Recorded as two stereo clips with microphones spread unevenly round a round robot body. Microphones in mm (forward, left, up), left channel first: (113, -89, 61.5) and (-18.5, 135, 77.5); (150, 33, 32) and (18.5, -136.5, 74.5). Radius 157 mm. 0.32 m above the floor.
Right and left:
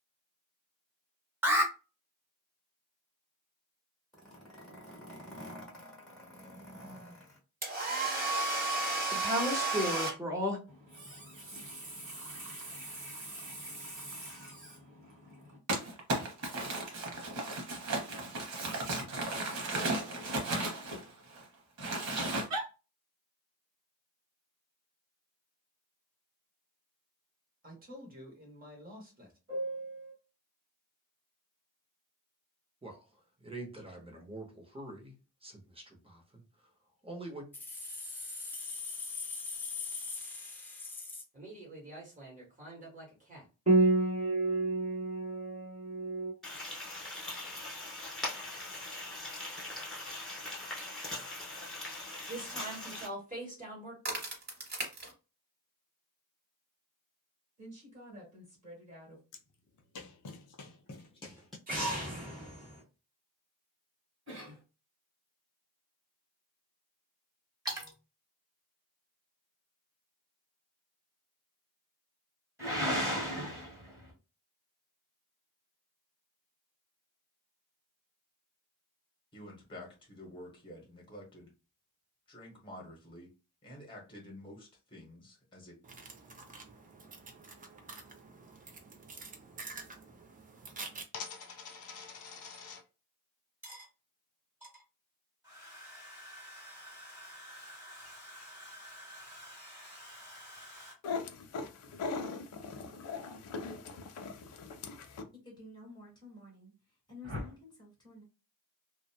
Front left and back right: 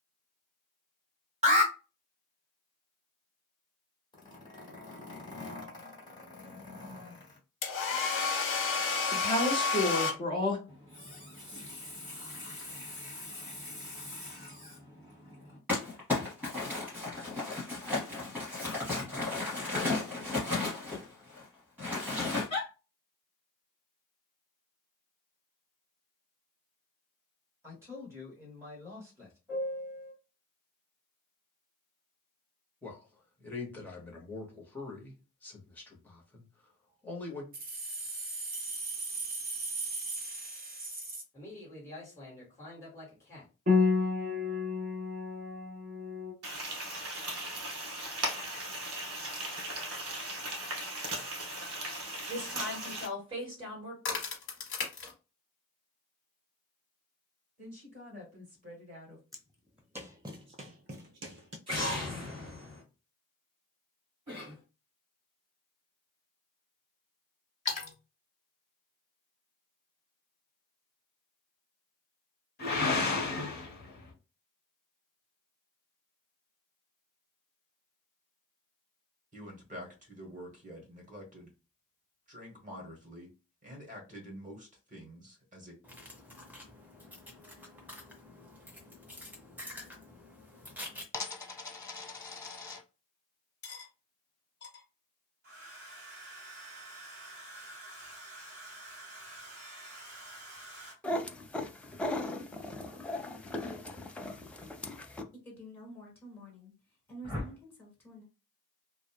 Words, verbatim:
The palace doors were all I told you in my last letter. Well, it ain't that I'm in a mortal hurry, said Mister Boffin. Only when... Immediately the Icelander climbed up like a cat. This time he fell face downward. Then she got up and spread it out over. He went back to the work he had neglected, drank moderately, and acted in most things as a... He could do no more till morning, and resigned himself to an...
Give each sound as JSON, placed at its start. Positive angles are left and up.
{"t": 1.4, "sound": "an alarm", "azimuth_deg": -160, "distance_m": 0.9}
{"t": 4.1, "sound": "a zipper", "azimuth_deg": 20, "distance_m": 1.4}
{"t": 7.6, "sound": "a hair dryer", "azimuth_deg": 65, "distance_m": 1.2}
{"t": 9.1, "sound": "a woman speaking", "azimuth_deg": 45, "distance_m": 1.3}
{"t": 10.7, "sound": "a running tap", "azimuth_deg": 155, "distance_m": 1.6}
{"t": 15.7, "sound": "crumpling", "azimuth_deg": 145, "distance_m": 0.7}
{"t": 22.3, "sound": "a giggle", "azimuth_deg": 125, "distance_m": 0.9}
{"t": 27.6, "sound": "a man speaking", "azimuth_deg": 145, "distance_m": 1.1}
{"t": 29.5, "sound": "a piano", "azimuth_deg": 140, "distance_m": 2.0}
{"t": 32.8, "sound": "a man speaking", "azimuth_deg": 80, "distance_m": 0.9}
{"t": 37.5, "sound": "keys jangling", "azimuth_deg": -130, "distance_m": 0.7}
{"t": 41.3, "sound": "a man speaking", "azimuth_deg": 90, "distance_m": 1.3}
{"t": 43.7, "sound": "a piano", "azimuth_deg": 180, "distance_m": 0.8}
{"t": 46.4, "sound": "frying", "azimuth_deg": -150, "distance_m": 0.6}
{"t": 52.3, "sound": "a woman speaking", "azimuth_deg": 165, "distance_m": 1.6}
{"t": 54.0, "sound": "a crack", "azimuth_deg": 65, "distance_m": 0.9}
{"t": 57.6, "sound": "a woman speaking", "azimuth_deg": 175, "distance_m": 1.5}
{"t": 59.3, "sound": "footsteps", "azimuth_deg": -40, "distance_m": 0.9}
{"t": 61.7, "sound": "an explosion", "azimuth_deg": 160, "distance_m": 1.4}
{"t": 64.3, "sound": "a cough", "azimuth_deg": 155, "distance_m": 1.7}
{"t": 67.7, "sound": "a splash", "azimuth_deg": 50, "distance_m": 1.6}
{"t": 72.6, "sound": "a whoosh", "azimuth_deg": 40, "distance_m": 1.4}
{"t": 79.3, "sound": "a man speaking", "azimuth_deg": -100, "distance_m": 1.0}
{"t": 85.8, "sound": "cutlery clinking", "azimuth_deg": 135, "distance_m": 0.5}
{"t": 91.1, "sound": "a dropped coin", "azimuth_deg": -30, "distance_m": 1.1}
{"t": 93.6, "sound": "cutlery clinking", "azimuth_deg": 35, "distance_m": 1.2}
{"t": 95.4, "sound": "a hair dryer", "azimuth_deg": -165, "distance_m": 1.8}
{"t": 101.0, "sound": "a cat meowing", "azimuth_deg": -30, "distance_m": 0.5}
{"t": 105.3, "sound": "a woman speaking", "azimuth_deg": -5, "distance_m": 1.7}
{"t": 107.2, "sound": "a whoosh", "azimuth_deg": 150, "distance_m": 1.8}